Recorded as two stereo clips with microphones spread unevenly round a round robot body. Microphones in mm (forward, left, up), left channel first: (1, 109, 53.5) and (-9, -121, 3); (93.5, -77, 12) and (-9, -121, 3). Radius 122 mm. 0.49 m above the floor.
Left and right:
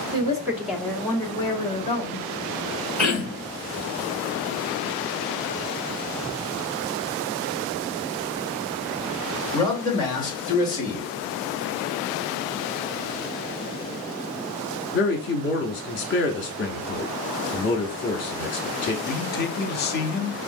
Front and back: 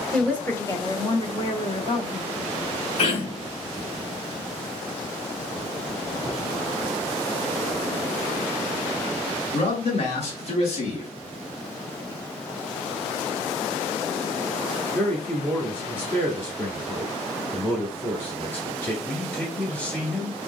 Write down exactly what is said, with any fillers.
We whispered together and wondered where we were going. Rub the mask through a sieve. Very few mortals can spare the spring of hope, the motive force that makes me take me, take me to see him.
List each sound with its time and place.
0.1 s a woman speaking: 65° right, 1.2 m; by 2.3 s 25° left, 1.9 m
3.0 s throat clearing: straight ahead, 3 m
9.5 s a man speaking: 10° left, 2 m
14.9 s a man speaking: 95° left, 1.1 m
19.1 s a man speaking: 100° left, 0.9 m